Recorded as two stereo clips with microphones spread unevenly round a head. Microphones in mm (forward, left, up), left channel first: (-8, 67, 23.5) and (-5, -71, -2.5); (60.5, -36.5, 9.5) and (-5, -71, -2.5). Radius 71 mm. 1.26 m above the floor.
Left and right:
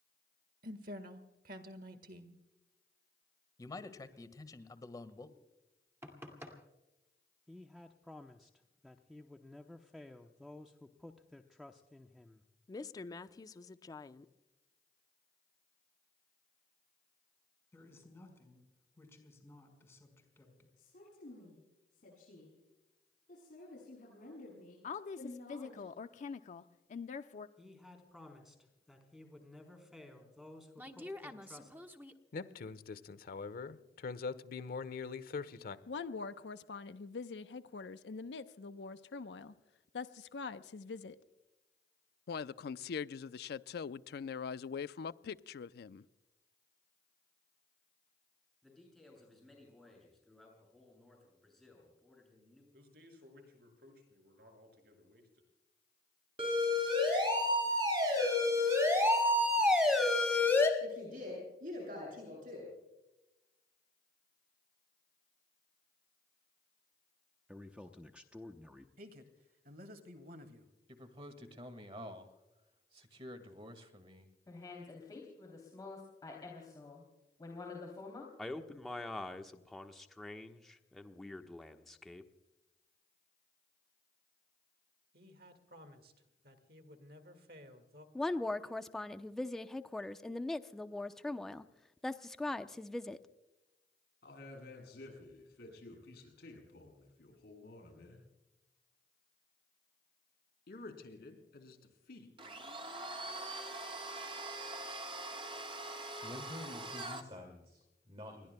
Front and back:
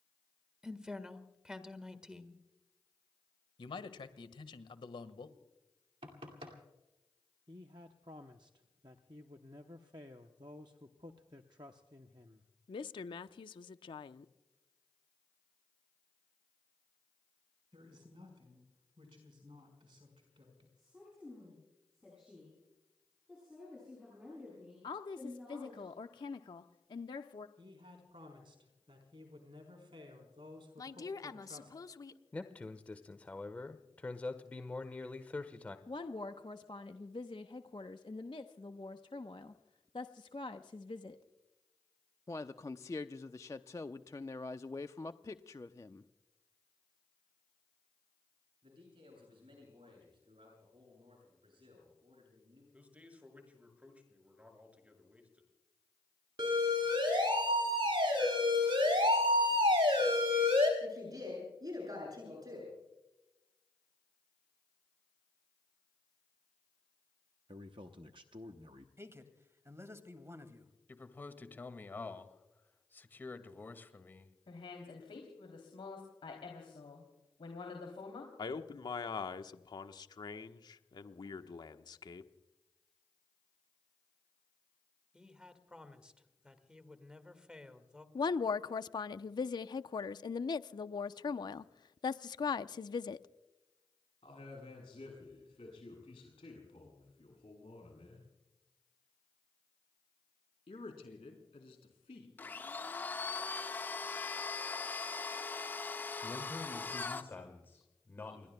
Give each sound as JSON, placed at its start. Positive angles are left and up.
{"t": 0.6, "sound": "a woman speaking", "azimuth_deg": -75, "distance_m": 1.6}
{"t": 3.6, "sound": "a man speaking", "azimuth_deg": 20, "distance_m": 1.5}
{"t": 6.0, "sound": "knocking", "azimuth_deg": -165, "distance_m": 2.5}
{"t": 7.5, "sound": "a man speaking", "azimuth_deg": -170, "distance_m": 0.8}
{"t": 12.7, "sound": "a woman speaking", "azimuth_deg": 20, "distance_m": 0.7}
{"t": 17.7, "sound": "a man speaking", "azimuth_deg": 165, "distance_m": 5.0}
{"t": 20.8, "sound": "a woman speaking", "azimuth_deg": 125, "distance_m": 7.5}
{"t": 24.8, "sound": "a woman speaking", "azimuth_deg": 55, "distance_m": 0.6}
{"t": 27.6, "sound": "a man speaking", "azimuth_deg": -175, "distance_m": 4.0}
{"t": 30.8, "sound": "a woman speaking", "azimuth_deg": -15, "distance_m": 1.3}
{"t": 32.3, "sound": "a man speaking", "azimuth_deg": 110, "distance_m": 1.0}
{"t": 35.9, "sound": "a woman speaking", "azimuth_deg": 85, "distance_m": 0.8}
{"t": 42.3, "sound": "a woman speaking", "azimuth_deg": 95, "distance_m": 0.6}
{"t": 48.6, "sound": "a man speaking", "azimuth_deg": 180, "distance_m": 7.5}
{"t": 52.7, "sound": "a man speaking", "azimuth_deg": -80, "distance_m": 6.0}
{"t": 56.4, "sound": "a siren", "azimuth_deg": -145, "distance_m": 8.0}
{"t": 60.8, "sound": "a woman speaking", "azimuth_deg": -120, "distance_m": 8.0}
{"t": 67.5, "sound": "a man speaking", "azimuth_deg": -170, "distance_m": 0.8}
{"t": 69.0, "sound": "a man speaking", "azimuth_deg": -105, "distance_m": 2.0}
{"t": 70.9, "sound": "a man speaking", "azimuth_deg": -40, "distance_m": 2.0}
{"t": 74.5, "sound": "a woman speaking", "azimuth_deg": 20, "distance_m": 3.0}
{"t": 78.4, "sound": "a man speaking", "azimuth_deg": 0, "distance_m": 1.2}
{"t": 85.1, "sound": "a man speaking", "azimuth_deg": -75, "distance_m": 2.0}
{"t": 88.2, "sound": "a woman speaking", "azimuth_deg": 0, "distance_m": 0.7}
{"t": 94.2, "sound": "a man speaking", "azimuth_deg": 70, "distance_m": 7.5}
{"t": 100.7, "sound": "a man speaking", "azimuth_deg": 65, "distance_m": 3.5}
{"t": 102.4, "sound": "a blender", "azimuth_deg": -30, "distance_m": 1.3}
{"t": 106.2, "sound": "a man speaking", "azimuth_deg": -35, "distance_m": 2.5}